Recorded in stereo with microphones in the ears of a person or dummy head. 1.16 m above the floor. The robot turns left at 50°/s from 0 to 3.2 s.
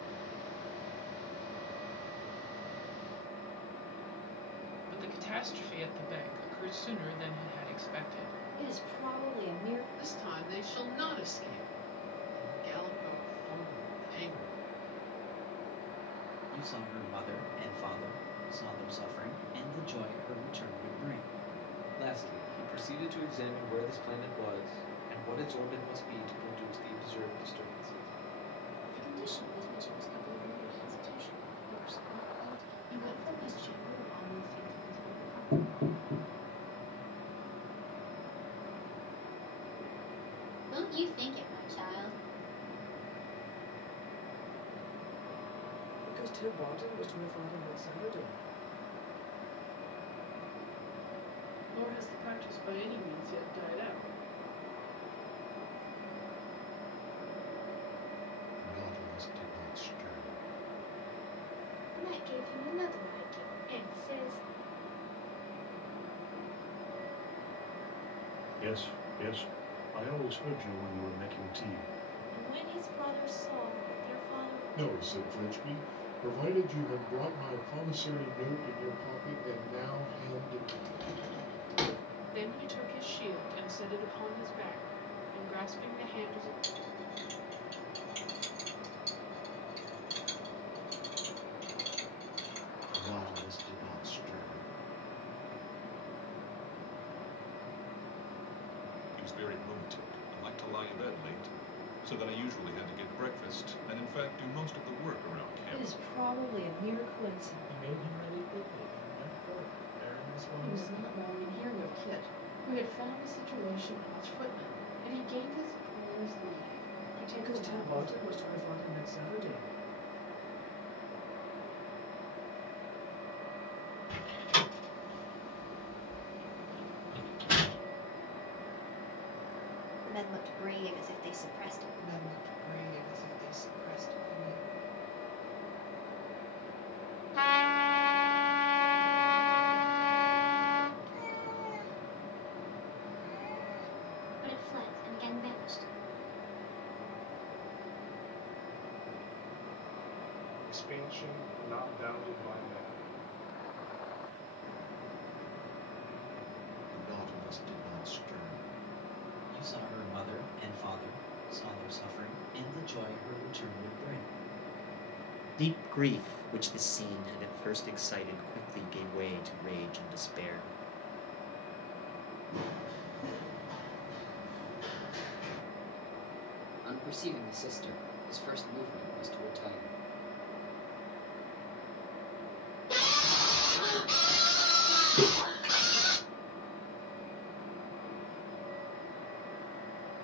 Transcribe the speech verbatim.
But the catastrophe at the bank occurred sooner than he had expected. It is probably a mere... This time they shall not escape. And he galloped over foaming with anger. You saw her mother and father, saw their suffering, and the joy her return would bring. Lastly, he proceeded to examine where this planet was, and what its orbit must be to produce the observed disturbances. The condition with which he was covering needed hesitation, of course, but he went from his chamber while moving towards the apartment. Don't you think it, my child? Because Till Barton was to her father on Saturday. Nor has the practice by any means yet died out. The Nautilus did not stir. That gave him another idea, and he says... Yes, yes. I always heard you when you were making tea. And when his brother saw that their father... No, said Fledgeby, provided you have brought my promissory note in your pocket and now hand it. Then he took his shield and set it upon his back, and grasping the handles of... The Nautilus did not stir. He was very rheumatic and liked to lie in bed late, so that I usually had to get breakfast and in fact do most of the work around camp. It is probably a mere coincidence. He made him ready quickly and left for errands while he was not long in hearing of Kit, who had found the situation on his footman, and he gained his employer's leave. He took because Till Barton was to her father next Saturday. The men looked grave as if they suppressed it. The men looked grave as if they suppressed pain. But it fled and again vanished. Expansion not bounded by man. The Nautilus did not stir. You saw her mother and father, saw their suffering, and the joy her return would bring. Deep grief, which this scene had at first excited, quickly gave way to rage and despair. On perceiving the sister, his first movement was to retire.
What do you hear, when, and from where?
4.9 s a woman speaking: 5° right (ahead or behind), 1.1 m
8.6 s a woman speaking: 40° right (ahead or behind), 0.9 m
10.0 s a woman speaking: 75° right (ahead or behind), 1.9 m
16.5 s a man speaking: 5° right (ahead or behind), 0.6 m
22.0 s a man speaking: 50° left (ahead or behind), 0.7 m
28.9 s a woman speaking: 80° right, 1.4 m
32.9 s a woman speaking: 60° right (ahead or behind), 1.4 m
35.5 s knocking: 75° right (ahead or behind), 0.6 m
40.7 s a woman speaking: 25° right (ahead or behind), 0.9 m
46.0 s a man speaking: 35° left (ahead or behind), 0.8 m
51.7 s a woman speaking: 35° right (ahead or behind), 1.9 m
58.6 s a man speaking: 40° right (ahead or behind), 2.0 m
62.0 s a woman speaking: 40° right (ahead or behind), 1.7 m
68.6 s a man speaking: 10° right (ahead or behind), 0.8 m
72.3 s a woman speaking: 75° right (ahead or behind), 1.8 m
74.8 s a man speaking: 75° right (ahead or behind), 1.7 m
80.7 s a drawer: 10° right (ahead or behind), 0.9 m
82.3 s a woman speaking: 85° right, 1.3 m
86.6 s a clink: 75° right (ahead or behind), 2 m
92.9 s a man speaking: 25° left (ahead or behind), 0.8 m
99.2 s a man speaking: 85° left, 0.6 m
105.7 s a woman speaking: 50° right (ahead or behind), 1.1 m
107.7 s a man speaking: 55° right (ahead or behind), 2 m
110.6 s a woman speaking: 75° right (ahead or behind), 1.1 m
117.3 s a man speaking: 55° right (ahead or behind), 0.9 m
124.1 s a door slam: 70° right (ahead or behind), 1.9 m
130.1 s a woman speaking: 10° right (ahead or behind), 0.7 m
132.0 s a woman speaking: 75° right (ahead or behind), 1.3 m
137.3 s a trumpet: 55° left (ahead or behind), 0.5 m
141.0 s a cat meowing: 20° left (ahead or behind), 0.9 m
144.4 s a woman speaking: 50° right (ahead or behind), 2 m
150.6 s a man speaking: 35° right (ahead or behind), 1.5 m
156.9 s a man speaking: 65° right (ahead or behind), 1.9 m
159.5 s a man speaking: 40° right (ahead or behind), 1.1 m
165.6 s a man speaking: 55° left (ahead or behind), 0.6 m
172.5 s running footsteps: 20° right (ahead or behind), 1.8 m; by 175.6 s 25° left (ahead or behind), 1.2 m
176.8 s a man speaking: 20° right (ahead or behind), 0.9 m
182.9 s a scream: 25° left (ahead or behind), 0.6 m
185.2 s a splash: 35° right (ahead or behind), 1.3 m